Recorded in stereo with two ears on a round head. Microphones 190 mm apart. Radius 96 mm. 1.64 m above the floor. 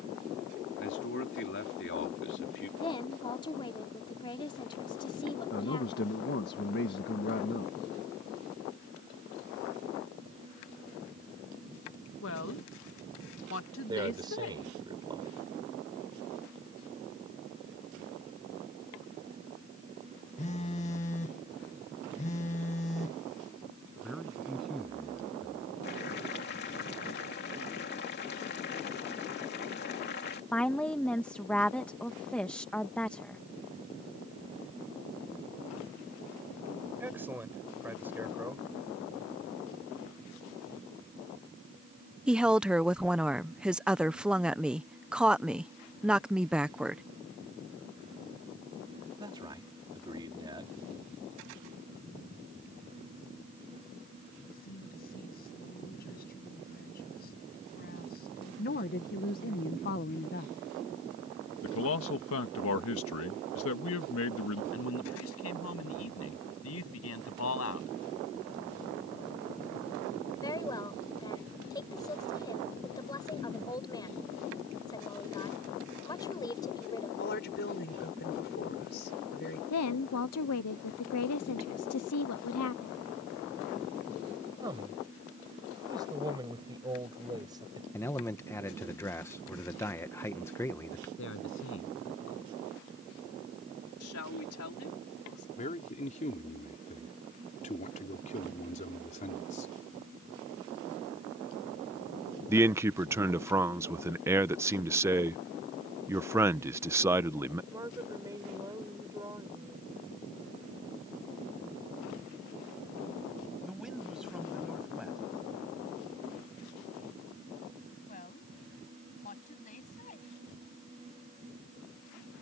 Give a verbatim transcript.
As Dorothy left the office a few... Then Walter waited with the greatest interest to see what would happen. I noticed him at once when Maisie come riding up. Well, what did they, they are the say? Same, she replied. Very inhuman. Finely minced rabbit or fish are better. Excellent, cried the Scarecrow. He held her with one arm, his other flung at me, caught me, knocked me backward. That's right, agreed Ned. Nor did he lose any in following it up. The colossal fact of our history is that we have made the... And when the priest came home in the evening, the youth began to bawl out. Very well, Ned. Take the six to him with the blessing of an old man, said Molly, much relieved to be rid of... A large building opened before us. Very... Then Walter waited with the greatest interest to see what would happen. Tell me, who's the woman with the old lace? An element added to the dress or to the diet heightens greatly the... They are the same. Shall we tell him? It's very inhuman, you may think, to want to go killing one's own descendants. The innkeeper turned to Franz with an air that seemed to say, "Your friend is decidedly..." Margaret remained alone in the drawing room. The wind was from the northwest. Well, what did they say?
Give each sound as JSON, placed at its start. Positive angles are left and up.
{"t": 0.8, "sound": "a man speaking", "side_deg": 55}
{"t": 2.8, "sound": "a woman speaking", "side_deg": 20}
{"t": 5.5, "sound": "a man speaking", "side_deg": 50}
{"t": 12.2, "sound": "a woman speaking", "side_deg": 60}
{"t": 13.9, "sound": "a man speaking", "side_deg": -20}
{"t": 20.4, "sound": "a phone buzzing", "side_deg": 30}
{"t": 24.0, "sound": "a man speaking", "side_deg": 0}
{"t": 25.8, "sound": "boiling", "side_deg": 50}
{"t": 30.5, "sound": "a woman speaking", "side_deg": 5}
{"t": 37.0, "sound": "a man speaking", "side_deg": -10}
{"t": 42.3, "sound": "a woman speaking", "side_deg": -5}
{"t": 49.2, "sound": "a man speaking", "side_deg": -20}
{"t": 54.4, "sound": "a woman speaking", "side_deg": 45}
{"t": 58.6, "sound": "a woman speaking", "side_deg": 45}
{"t": 61.6, "sound": "a man speaking", "side_deg": 70}
{"t": 64.7, "sound": "a man speaking", "side_deg": 70}
{"t": 70.3, "sound": "a woman speaking", "side_deg": 20}
{"t": 77.2, "sound": "a woman speaking", "side_deg": 50}
{"t": 79.7, "sound": "a woman speaking", "side_deg": 80}
{"t": 84.6, "sound": "a man speaking", "side_deg": -20}
{"t": 87.9, "sound": "a man speaking", "side_deg": 10}
{"t": 91.2, "sound": "a man speaking", "side_deg": 60}
{"t": 94.0, "sound": "a woman speaking", "side_deg": 70}
{"t": 95.6, "sound": "a man speaking", "side_deg": 35}
{"t": 102.5, "sound": "a man speaking", "side_deg": -10}
{"t": 107.7, "sound": "a woman speaking", "side_deg": -15}
{"t": 113.6, "sound": "a man speaking", "side_deg": -5}
{"t": 118.1, "sound": "a woman speaking", "side_deg": 35}